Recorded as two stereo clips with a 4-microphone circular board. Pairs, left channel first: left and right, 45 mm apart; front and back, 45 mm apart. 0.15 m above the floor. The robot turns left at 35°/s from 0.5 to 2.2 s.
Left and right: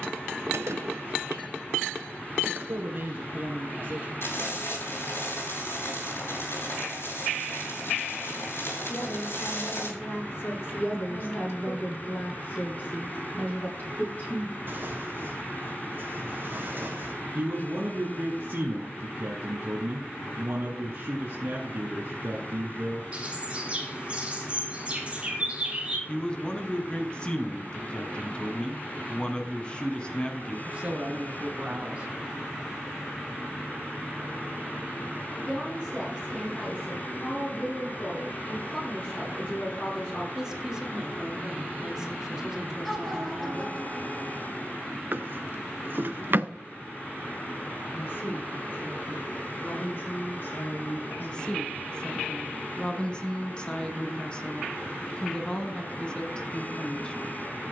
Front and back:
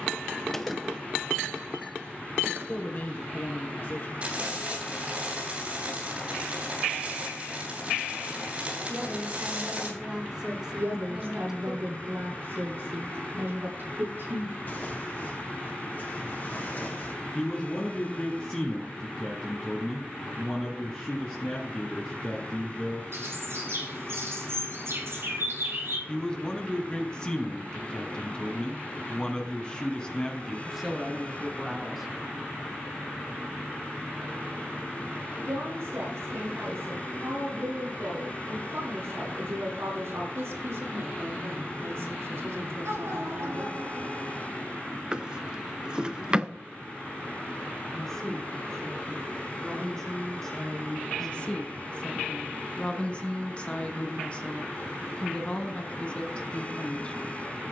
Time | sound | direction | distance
0.5 | a gunshot | 85° right | 0.8 m
2.5 | a man speaking | 45° right | 4 m
4.2 | frying | 120° left | 7 m
8.9 | a woman speaking | 105° left | 3 m
10.8 | a woman speaking | 145° left | 7.5 m
14.7 | tearing paper | 50° right | 3.5 m
17.4 | a man speaking | 65° right | 2 m
23.1 | a bird | 155° right | 2 m
26.1 | a man speaking | 50° left | 1.8 m
30.7 | a woman speaking | 95° right | 1.4 m
35.4 | a woman speaking | 160° left | 6 m
40.4 | a woman speaking | 165° right | 4 m
42.8 | laughter | 175° left | 6 m
45.1 | a drawer | 115° right | 0.7 m
47.9 | a woman speaking | 75° left | 2 m
51.2 | a woman speaking | 40° left | 1.4 m